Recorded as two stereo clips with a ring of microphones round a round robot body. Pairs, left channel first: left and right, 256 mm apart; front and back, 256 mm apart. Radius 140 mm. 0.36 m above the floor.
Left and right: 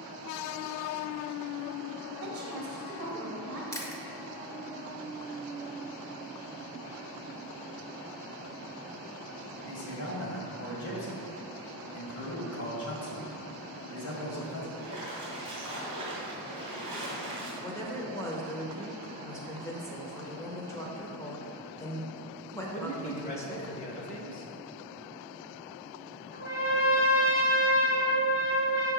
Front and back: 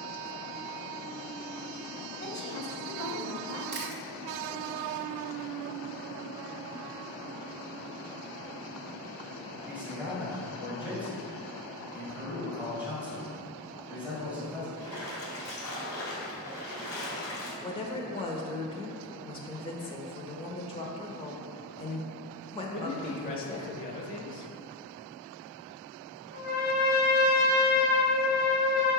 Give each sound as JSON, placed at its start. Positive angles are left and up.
{"t": 2.2, "sound": "a woman speaking", "azimuth_deg": -40, "distance_m": 2.0}
{"t": 3.7, "sound": "chewing", "azimuth_deg": 160, "distance_m": 1.1}
{"t": 9.6, "sound": "a man speaking", "azimuth_deg": 95, "distance_m": 2.0}
{"t": 14.8, "sound": "a splash", "azimuth_deg": -20, "distance_m": 2.5}
{"t": 17.6, "sound": "a woman speaking", "azimuth_deg": 30, "distance_m": 0.8}
{"t": 22.7, "sound": "a man speaking", "azimuth_deg": 45, "distance_m": 1.1}
{"t": 26.3, "sound": "a trumpet", "azimuth_deg": 40, "distance_m": 2.0}